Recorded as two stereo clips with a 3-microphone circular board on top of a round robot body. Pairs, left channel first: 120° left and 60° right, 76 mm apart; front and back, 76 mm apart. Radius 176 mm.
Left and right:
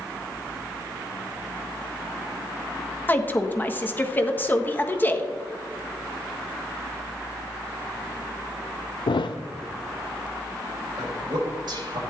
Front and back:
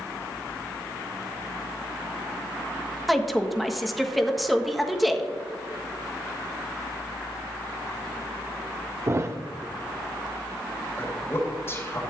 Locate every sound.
3.1 s a woman speaking: 90° left, 1.4 m
9.1 s a thud: 125° left, 0.5 m
11.0 s a man speaking: 60° right, 5 m